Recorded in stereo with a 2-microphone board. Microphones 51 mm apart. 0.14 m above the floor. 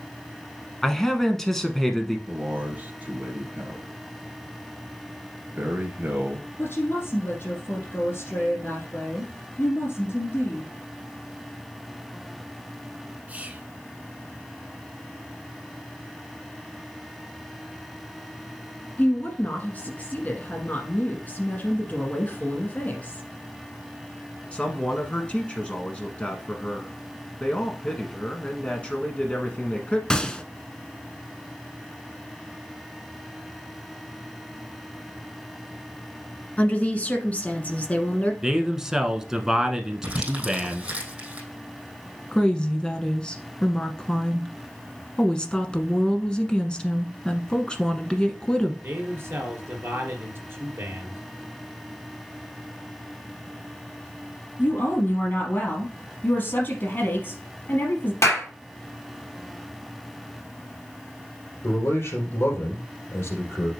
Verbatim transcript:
I have anticipated the Mars to Lady Power. Berry Hill. But you mustn't let your foot go astray in that way. You mustn't indeed. He would not have succeeded had not Mewks met her in the doorway full in the face. Some one of her teachers always looked out for her. They all pitied her and naturally did everything they could. Under these circumstances, they will nurture. They themselves divided into two bands. Crazy, that is, remarked Klein. Always thought the world was against him, and folks wanted to get quit of him. They themselves divided into two bands. You own you are not well. You are subject to headaches, and every phys- The relation loving, as it occurred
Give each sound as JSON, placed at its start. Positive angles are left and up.
{"t": 0.8, "sound": "a man speaking", "side_deg": 10, "distance_m": 1.1}
{"t": 2.3, "sound": "a man speaking", "side_deg": -35, "distance_m": 2.0}
{"t": 6.6, "sound": "a woman speaking", "side_deg": 50, "distance_m": 3.5}
{"t": 13.3, "sound": "whispering", "side_deg": -30, "distance_m": 1.5}
{"t": 19.0, "sound": "a woman speaking", "side_deg": 35, "distance_m": 1.7}
{"t": 24.5, "sound": "a man speaking", "side_deg": 25, "distance_m": 1.2}
{"t": 30.1, "sound": "a gunshot", "side_deg": 15, "distance_m": 0.7}
{"t": 36.6, "sound": "a woman speaking", "side_deg": 30, "distance_m": 1.4}
{"t": 38.4, "sound": "a man speaking", "side_deg": -10, "distance_m": 1.1}
{"t": 40.0, "sound": "crumpling", "side_deg": -25, "distance_m": 3.0}
{"t": 42.3, "sound": "a woman speaking", "side_deg": 20, "distance_m": 1.2}
{"t": 48.8, "sound": "a man speaking", "side_deg": -50, "distance_m": 3.0}
{"t": 54.6, "sound": "a woman speaking", "side_deg": 50, "distance_m": 3.5}
{"t": 58.2, "sound": "a clap", "side_deg": 70, "distance_m": 3.0}
{"t": 61.6, "sound": "a man speaking", "side_deg": 60, "distance_m": 3.5}